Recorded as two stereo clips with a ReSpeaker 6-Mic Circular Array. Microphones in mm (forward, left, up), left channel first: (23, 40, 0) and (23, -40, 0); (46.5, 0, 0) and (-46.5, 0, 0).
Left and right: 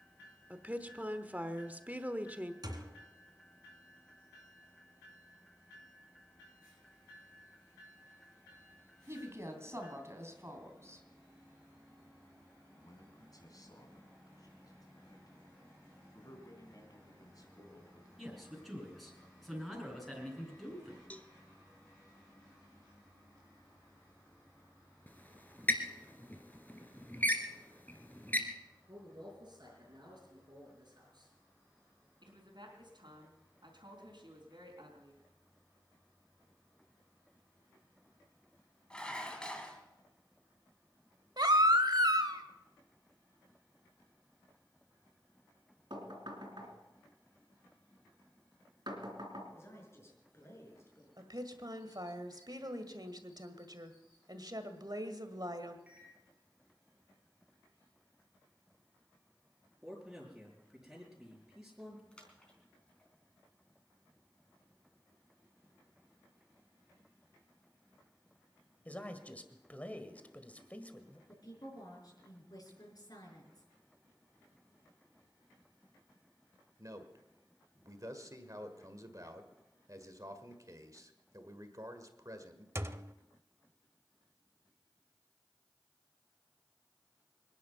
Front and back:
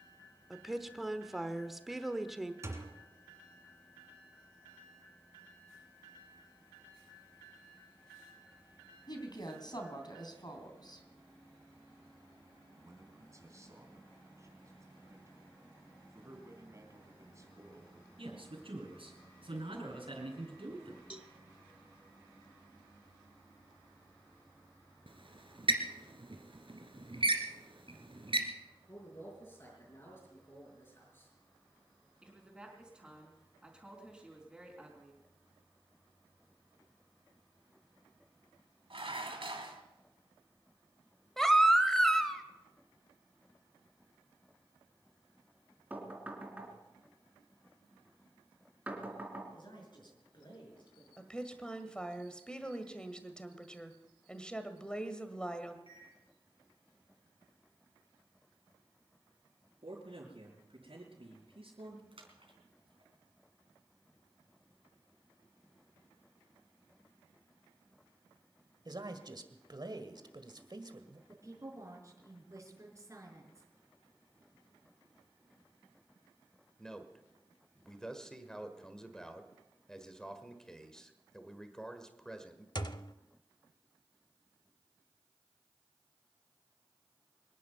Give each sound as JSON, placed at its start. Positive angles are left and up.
{"t": 0.5, "sound": "a woman speaking", "azimuth_deg": -95, "distance_m": 1.0}
{"t": 2.6, "sound": "a thud", "azimuth_deg": -125, "distance_m": 2.5}
{"t": 9.1, "sound": "a woman speaking", "azimuth_deg": -35, "distance_m": 3.0}
{"t": 12.8, "sound": "a man speaking", "azimuth_deg": 125, "distance_m": 4.0}
{"t": 18.2, "sound": "a man speaking", "azimuth_deg": 180, "distance_m": 5.5}
{"t": 21.1, "sound": "a cowbell", "azimuth_deg": 20, "distance_m": 0.7}
{"t": 25.1, "sound": "a squeak", "azimuth_deg": 155, "distance_m": 2.0}
{"t": 28.9, "sound": "a man speaking", "azimuth_deg": -50, "distance_m": 4.5}
{"t": 32.2, "sound": "a woman speaking", "azimuth_deg": -100, "distance_m": 3.5}
{"t": 38.9, "sound": "dishes clattering", "azimuth_deg": 170, "distance_m": 2.0}
{"t": 41.4, "sound": "a baby crying", "azimuth_deg": -85, "distance_m": 1.3}
{"t": 45.9, "sound": "knocking", "azimuth_deg": -105, "distance_m": 3.5}
{"t": 49.5, "sound": "a man speaking", "azimuth_deg": 35, "distance_m": 6.5}
{"t": 51.2, "sound": "a woman speaking", "azimuth_deg": -80, "distance_m": 1.7}
{"t": 55.9, "sound": "a microwave", "azimuth_deg": -15, "distance_m": 8.0}
{"t": 59.8, "sound": "a man speaking", "azimuth_deg": -170, "distance_m": 5.5}
{"t": 62.1, "sound": "a splash", "azimuth_deg": 165, "distance_m": 4.0}
{"t": 68.8, "sound": "a man speaking", "azimuth_deg": 155, "distance_m": 1.7}
{"t": 71.3, "sound": "a woman speaking", "azimuth_deg": 120, "distance_m": 5.0}
{"t": 76.8, "sound": "a man speaking", "azimuth_deg": -80, "distance_m": 1.7}
{"t": 82.8, "sound": "a thud", "azimuth_deg": -35, "distance_m": 0.7}